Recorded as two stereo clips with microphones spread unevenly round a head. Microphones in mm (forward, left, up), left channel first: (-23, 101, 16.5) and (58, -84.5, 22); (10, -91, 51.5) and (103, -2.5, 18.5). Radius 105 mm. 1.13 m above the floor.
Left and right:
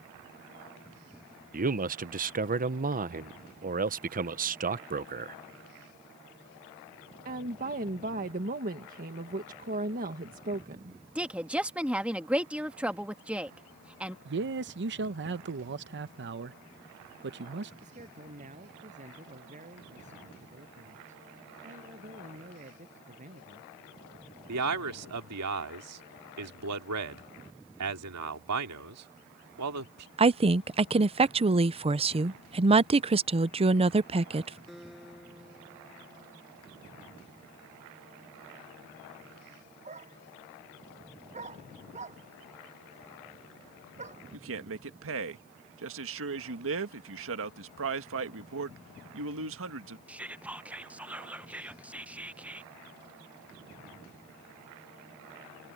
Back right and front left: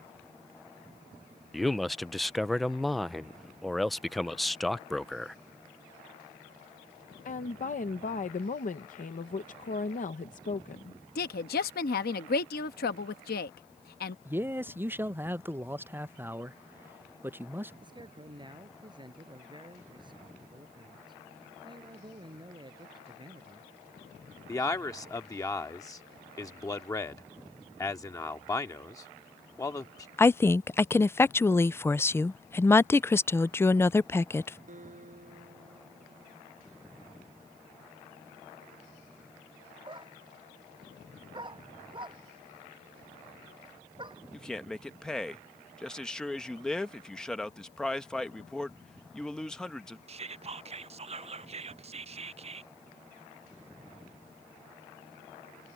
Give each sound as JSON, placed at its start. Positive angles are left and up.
{"t": 1.5, "sound": "a man speaking", "azimuth_deg": -35}
{"t": 7.2, "sound": "a woman speaking", "azimuth_deg": -115}
{"t": 11.2, "sound": "a woman speaking", "azimuth_deg": -150}
{"t": 14.2, "sound": "a man speaking", "azimuth_deg": -30}
{"t": 17.8, "sound": "a man speaking", "azimuth_deg": -10}
{"t": 24.5, "sound": "a man speaking", "azimuth_deg": -70}
{"t": 30.2, "sound": "a woman speaking", "azimuth_deg": -55}
{"t": 34.7, "sound": "a guitar", "azimuth_deg": 25}
{"t": 39.9, "sound": "a dog barking", "azimuth_deg": -10}
{"t": 44.3, "sound": "a man speaking", "azimuth_deg": -50}
{"t": 50.1, "sound": "whispering", "azimuth_deg": 15}